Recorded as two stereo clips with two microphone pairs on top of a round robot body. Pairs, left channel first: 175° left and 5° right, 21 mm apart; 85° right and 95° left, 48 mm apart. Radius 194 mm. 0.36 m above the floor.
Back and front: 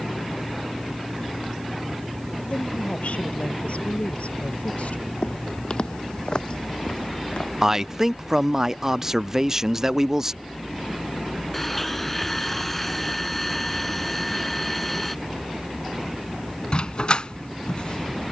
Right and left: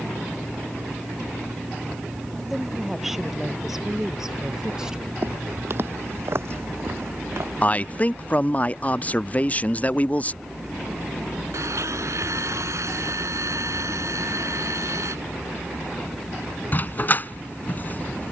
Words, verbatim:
Then perhaps she would like this for use for a footstool. I think from my observations that we will...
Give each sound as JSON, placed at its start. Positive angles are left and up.
{"t": 2.5, "sound": "a woman speaking", "azimuth_deg": 180}
{"t": 5.2, "sound": "footsteps", "azimuth_deg": 140}
{"t": 7.6, "sound": "a man speaking", "azimuth_deg": -35}
{"t": 11.5, "sound": "a blender", "azimuth_deg": 95}
{"t": 16.7, "sound": "a dog barking", "azimuth_deg": -140}